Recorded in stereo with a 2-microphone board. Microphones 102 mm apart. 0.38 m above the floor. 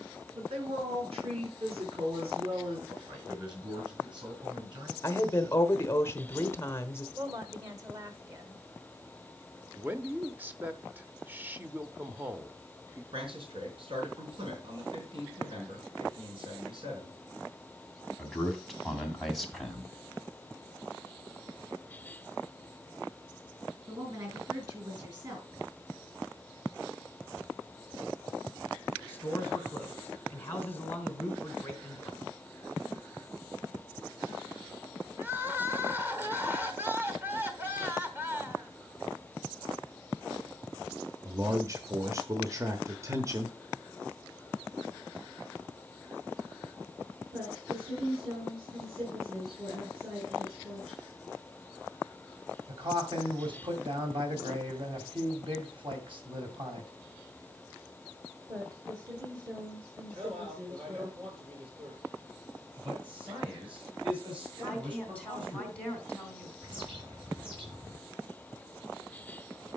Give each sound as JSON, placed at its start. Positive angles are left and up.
{"t": 0.3, "sound": "a woman speaking", "side_deg": -65, "distance_m": 6.0}
{"t": 2.9, "sound": "a man speaking", "side_deg": -45, "distance_m": 5.0}
{"t": 5.0, "sound": "a woman speaking", "side_deg": 25, "distance_m": 1.1}
{"t": 7.2, "sound": "a woman speaking", "side_deg": -35, "distance_m": 1.6}
{"t": 9.8, "sound": "a man speaking", "side_deg": -15, "distance_m": 0.8}
{"t": 13.1, "sound": "a man speaking", "side_deg": -60, "distance_m": 4.5}
{"t": 18.2, "sound": "a man speaking", "side_deg": 0, "distance_m": 2.5}
{"t": 23.9, "sound": "a woman speaking", "side_deg": -40, "distance_m": 5.0}
{"t": 29.1, "sound": "a man speaking", "side_deg": 20, "distance_m": 3.0}
{"t": 35.2, "sound": "crying", "side_deg": -20, "distance_m": 1.1}
{"t": 41.2, "sound": "a man speaking", "side_deg": -30, "distance_m": 1.0}
{"t": 47.3, "sound": "a woman speaking", "side_deg": -60, "distance_m": 5.0}
{"t": 52.7, "sound": "a man speaking", "side_deg": -55, "distance_m": 2.5}
{"t": 58.5, "sound": "a woman speaking", "side_deg": -40, "distance_m": 1.7}
{"t": 60.1, "sound": "a man speaking", "side_deg": -70, "distance_m": 6.5}
{"t": 62.8, "sound": "a man speaking", "side_deg": -55, "distance_m": 7.5}
{"t": 64.6, "sound": "a woman speaking", "side_deg": 10, "distance_m": 4.0}
{"t": 66.6, "sound": "a bird", "side_deg": -50, "distance_m": 5.5}